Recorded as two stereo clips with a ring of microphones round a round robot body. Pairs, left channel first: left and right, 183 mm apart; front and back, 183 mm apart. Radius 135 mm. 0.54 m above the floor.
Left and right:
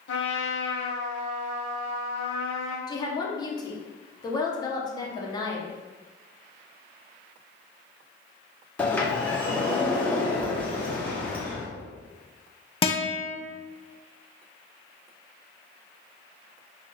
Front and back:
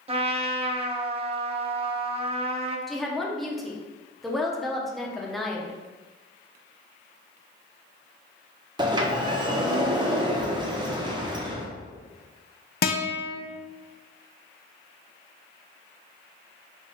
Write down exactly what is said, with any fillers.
She had one beauty, the well-developed neck of a naiad.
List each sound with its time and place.
0.1 s a trumpet: 125° left, 0.5 m
2.9 s a woman speaking: 85° left, 0.7 m
8.8 s a sliding door: 160° left, 0.7 m
12.8 s a guitar: 30° left, 0.6 m